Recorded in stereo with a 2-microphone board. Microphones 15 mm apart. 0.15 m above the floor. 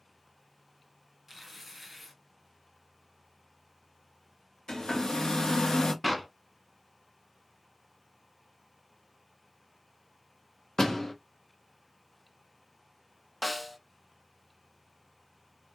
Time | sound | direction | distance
1.3 | tearing paper | 10° right (ahead or behind) | 1.5 m
4.7 | a hair dryer | 55° left (ahead or behind) | 1.2 m
6.0 | a clap | centre (ahead or behind) | 1.3 m
10.8 | a door slam | 35° left (ahead or behind) | 1.2 m
13.4 | a snare drum | 5° right (ahead or behind) | 0.6 m